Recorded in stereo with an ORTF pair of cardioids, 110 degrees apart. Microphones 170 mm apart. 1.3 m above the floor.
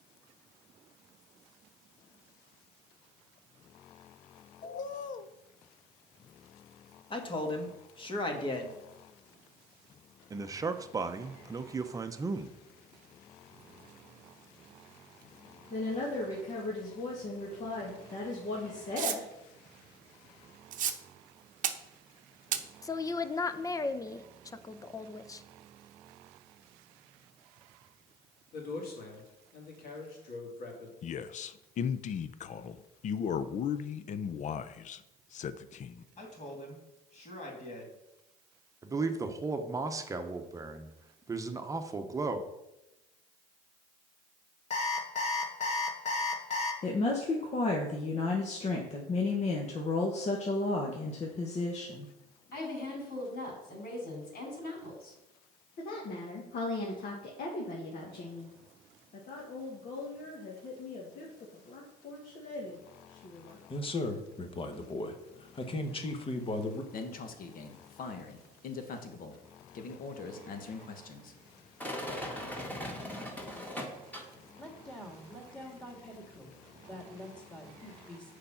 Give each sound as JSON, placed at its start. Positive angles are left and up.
{"t": 4.6, "sound": "a bird", "azimuth_deg": 50, "distance_m": 0.6}
{"t": 7.1, "sound": "a man speaking", "azimuth_deg": 30, "distance_m": 1.5}
{"t": 10.3, "sound": "a man speaking", "azimuth_deg": -20, "distance_m": 0.7}
{"t": 15.7, "sound": "a woman speaking", "azimuth_deg": 45, "distance_m": 1.8}
{"t": 19.0, "sound": "tearing paper", "azimuth_deg": -55, "distance_m": 0.8}
{"t": 22.8, "sound": "a woman speaking", "azimuth_deg": 20, "distance_m": 0.6}
{"t": 28.5, "sound": "a man speaking", "azimuth_deg": 60, "distance_m": 3.0}
{"t": 31.0, "sound": "a man speaking", "azimuth_deg": 45, "distance_m": 0.5}
{"t": 36.2, "sound": "a man speaking", "azimuth_deg": 45, "distance_m": 3.0}
{"t": 38.8, "sound": "a man speaking", "azimuth_deg": -20, "distance_m": 1.0}
{"t": 44.7, "sound": "an alarm clock", "azimuth_deg": 40, "distance_m": 2.0}
{"t": 46.8, "sound": "a woman speaking", "azimuth_deg": 40, "distance_m": 1.2}
{"t": 52.5, "sound": "a woman speaking", "azimuth_deg": 70, "distance_m": 4.0}
{"t": 55.8, "sound": "a woman speaking", "azimuth_deg": 60, "distance_m": 1.7}
{"t": 59.1, "sound": "a woman speaking", "azimuth_deg": 55, "distance_m": 1.6}
{"t": 63.7, "sound": "a man speaking", "azimuth_deg": 30, "distance_m": 1.2}
{"t": 66.9, "sound": "a man speaking", "azimuth_deg": 55, "distance_m": 1.3}
{"t": 71.8, "sound": "a rattle", "azimuth_deg": 10, "distance_m": 1.9}
{"t": 74.6, "sound": "a woman speaking", "azimuth_deg": 5, "distance_m": 2.0}